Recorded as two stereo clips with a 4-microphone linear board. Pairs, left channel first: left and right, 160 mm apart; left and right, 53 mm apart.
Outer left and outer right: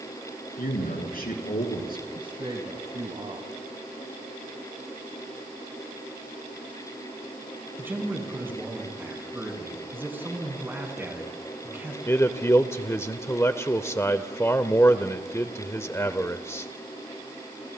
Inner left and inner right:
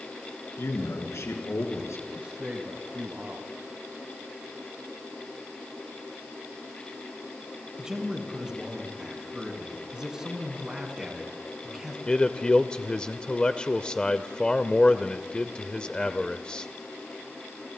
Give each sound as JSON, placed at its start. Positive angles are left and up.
{"t": 0.6, "sound": "a man speaking", "side_deg": 65, "distance_m": 5.0}
{"t": 2.1, "sound": "a man speaking", "side_deg": -30, "distance_m": 2.5}
{"t": 7.8, "sound": "a man speaking", "side_deg": -15, "distance_m": 4.5}
{"t": 12.1, "sound": "a man speaking", "side_deg": 15, "distance_m": 0.9}